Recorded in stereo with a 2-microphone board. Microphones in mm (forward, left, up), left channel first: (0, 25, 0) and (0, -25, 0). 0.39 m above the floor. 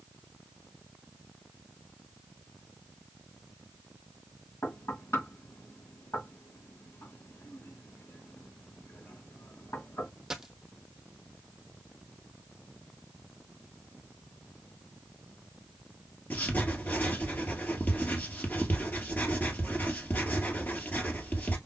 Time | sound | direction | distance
4.6 | knocking | 75° left (ahead or behind) | 3.5 m
10.3 | a dropped coin | 10° right (ahead or behind) | 0.8 m
16.3 | writing | 40° left (ahead or behind) | 1.5 m